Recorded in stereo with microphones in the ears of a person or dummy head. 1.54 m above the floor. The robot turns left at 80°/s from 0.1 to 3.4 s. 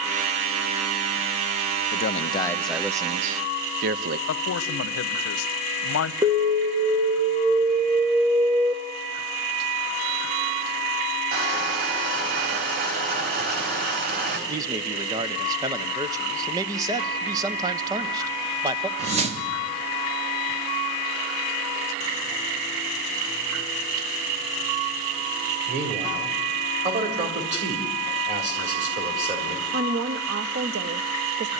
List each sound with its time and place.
1.9 s a man speaking: 65° left, 0.6 m; by 4.2 s 50° right, 0.6 m
4.3 s a man speaking: 85° left, 0.8 m
6.2 s an alarm: 20° right (ahead or behind), 1.2 m
11.3 s crushing: 55° right (ahead or behind), 3.5 m
14.5 s a man speaking: 20° right (ahead or behind), 1.1 m
19.0 s a whoosh: 35° right (ahead or behind), 0.9 m
25.7 s a man speaking: 45° right (ahead or behind), 4 m
29.7 s a woman speaking: 60° right (ahead or behind), 0.9 m